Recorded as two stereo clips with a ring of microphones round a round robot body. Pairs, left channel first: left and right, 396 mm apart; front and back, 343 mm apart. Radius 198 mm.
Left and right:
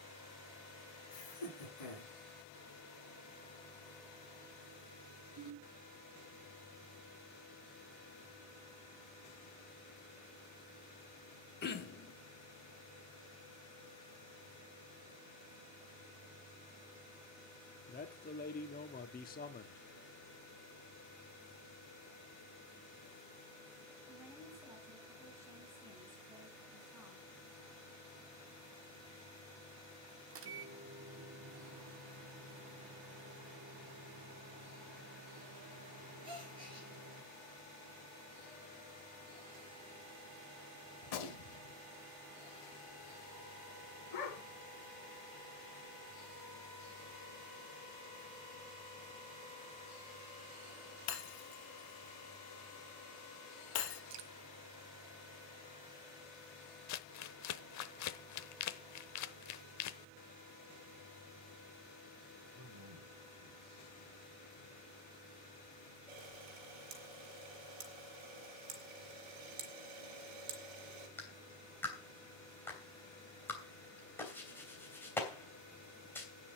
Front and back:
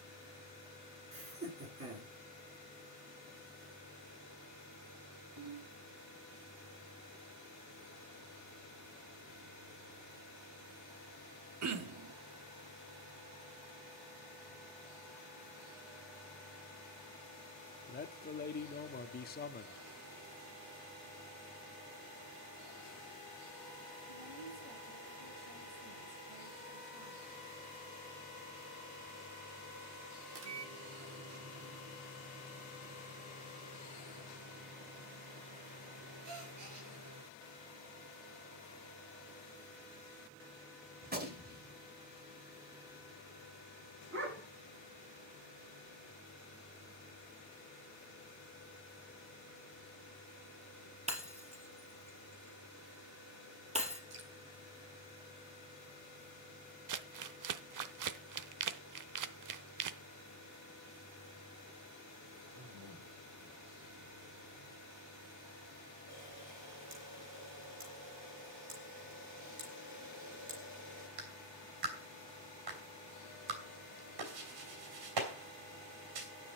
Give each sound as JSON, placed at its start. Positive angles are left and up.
{"t": 1.1, "sound": "laughter", "azimuth_deg": 130, "distance_m": 6.5}
{"t": 5.4, "sound": "a ringtone", "azimuth_deg": -145, "distance_m": 2.5}
{"t": 11.6, "sound": "throat clearing", "azimuth_deg": 150, "distance_m": 1.1}
{"t": 17.9, "sound": "a man speaking", "azimuth_deg": 40, "distance_m": 1.3}
{"t": 24.1, "sound": "a woman speaking", "azimuth_deg": -175, "distance_m": 5.5}
{"t": 30.3, "sound": "a microwave", "azimuth_deg": -140, "distance_m": 1.3}
{"t": 36.2, "sound": "a gasp", "azimuth_deg": -170, "distance_m": 5.0}
{"t": 41.0, "sound": "a gunshot", "azimuth_deg": 115, "distance_m": 2.0}
{"t": 44.1, "sound": "a dog barking", "azimuth_deg": 125, "distance_m": 3.0}
{"t": 51.1, "sound": "breaking glass", "azimuth_deg": 110, "distance_m": 2.5}
{"t": 54.1, "sound": "dripping", "azimuth_deg": -115, "distance_m": 1.3}
{"t": 56.9, "sound": "crumpling", "azimuth_deg": 140, "distance_m": 0.9}
{"t": 62.5, "sound": "a man speaking", "azimuth_deg": -145, "distance_m": 4.5}
{"t": 66.1, "sound": "a camera shutter", "azimuth_deg": -110, "distance_m": 4.0}
{"t": 71.2, "sound": "a clap", "azimuth_deg": 175, "distance_m": 3.0}